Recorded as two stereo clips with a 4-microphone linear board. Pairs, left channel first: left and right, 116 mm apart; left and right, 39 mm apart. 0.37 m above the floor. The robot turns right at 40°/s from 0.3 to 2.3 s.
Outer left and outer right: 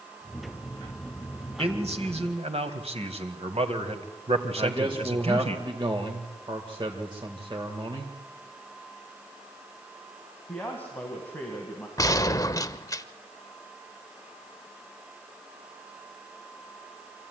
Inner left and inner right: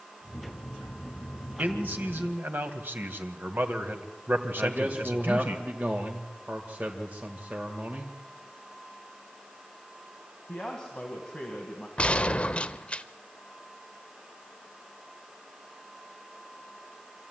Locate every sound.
1.6 s a man speaking: 55° right (ahead or behind), 2.0 m; by 5.6 s 60° right (ahead or behind), 2.0 m
4.6 s a man speaking: 45° right (ahead or behind), 2.0 m
10.5 s a man speaking: 15° left (ahead or behind), 2.5 m
12.0 s a gunshot: 30° left (ahead or behind), 0.6 m